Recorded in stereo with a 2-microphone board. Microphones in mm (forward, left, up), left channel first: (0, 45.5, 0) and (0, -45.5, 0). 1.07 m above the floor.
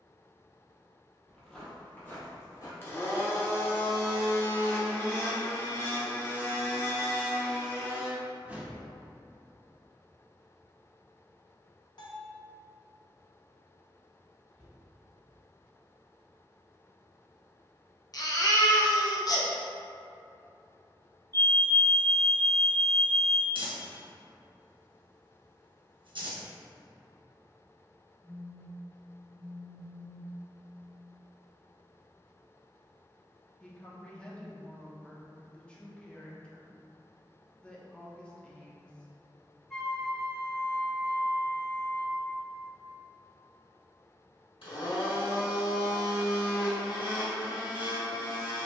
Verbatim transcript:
He comprehended, moreover, the true character, the august aims,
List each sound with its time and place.
1.3 s footsteps: centre (ahead or behind), 1.2 m; by 2.7 s 40° left (ahead or behind), 1.4 m
2.8 s a blender: 25° left (ahead or behind), 0.7 m
8.4 s a whoosh: 15° right (ahead or behind), 0.6 m
12.0 s a bell: 50° left (ahead or behind), 0.8 m
14.6 s a cupboard door: 20° left (ahead or behind), 1.5 m
18.1 s a baby crying: 45° left (ahead or behind), 0.6 m
21.3 s a fire alarm: 45° right (ahead or behind), 1.4 m
23.6 s crumpling: 70° right (ahead or behind), 0.8 m
28.2 s a phone buzzing: 50° right (ahead or behind), 1.3 m
33.6 s a woman speaking: 15° left (ahead or behind), 0.7 m
39.7 s a flute: 5° left (ahead or behind), 1.0 m
44.6 s a blender: 85° left, 1.8 m